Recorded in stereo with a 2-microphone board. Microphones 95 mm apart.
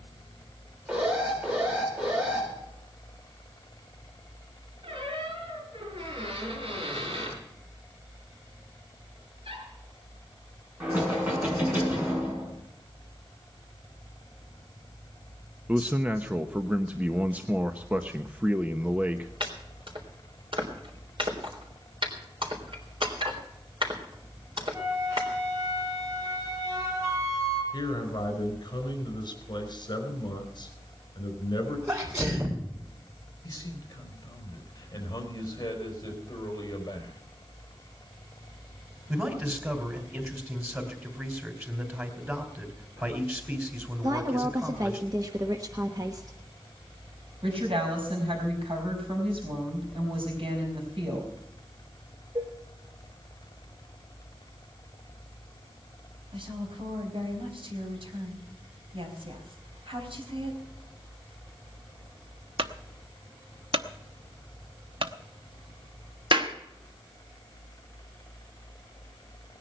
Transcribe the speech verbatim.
It was so natural for Grim to be once more splashing freely in the lake. Here have I been coming to this place seven months and have never... He seemed confounded and hung his head as if thoroughly abashed. We might discover an interesting subject of research in the type adopted by each species when work is accomplished. Like a raw preservation dish with a rich pie paste. Richard Allison had recovered from his wound and was again in the field. I shall look forward very much to your return. Yes, yes. How did you say it?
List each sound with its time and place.
0.9 s an alarm: 15° right (ahead or behind), 9.5 m
4.8 s a squeak: 75° right (ahead or behind), 8 m
10.8 s knocking: 15° right (ahead or behind), 6.5 m
15.7 s a man speaking: 15° right (ahead or behind), 0.8 m
19.4 s chopping: 70° right (ahead or behind), 4 m
24.7 s a flute: 35° right (ahead or behind), 5 m
27.7 s a man speaking: 50° left (ahead or behind), 4.5 m
31.9 s a sneeze: 35° right (ahead or behind), 3 m
33.4 s a man speaking: 35° left (ahead or behind), 4 m
39.1 s a man speaking: 25° right (ahead or behind), 3 m
44.0 s a woman speaking: 40° right (ahead or behind), 1.1 m
47.4 s a woman speaking: 70° right (ahead or behind), 4.5 m
52.4 s dishes clattering: 50° right (ahead or behind), 2 m
56.3 s a woman speaking: 65° right (ahead or behind), 4 m
62.6 s a clunk: 65° right (ahead or behind), 0.9 m
66.3 s a clap: 60° right (ahead or behind), 1.3 m